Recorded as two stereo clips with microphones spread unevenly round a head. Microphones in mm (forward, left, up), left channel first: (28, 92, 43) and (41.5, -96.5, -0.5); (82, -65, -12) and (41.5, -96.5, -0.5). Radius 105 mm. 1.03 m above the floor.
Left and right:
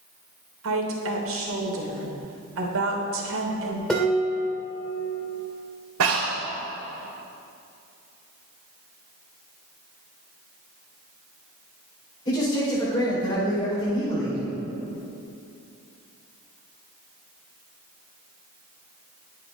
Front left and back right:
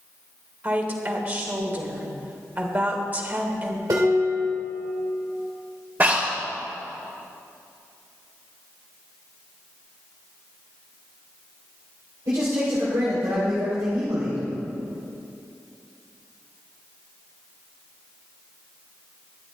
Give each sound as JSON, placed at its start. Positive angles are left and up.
{"t": 0.6, "sound": "a woman speaking", "azimuth_deg": -85, "distance_m": 3.0}
{"t": 3.9, "sound": "dishes clattering", "azimuth_deg": 180, "distance_m": 2.5}
{"t": 6.0, "sound": "breathing", "azimuth_deg": -90, "distance_m": 3.0}
{"t": 12.3, "sound": "a man speaking", "azimuth_deg": 170, "distance_m": 5.0}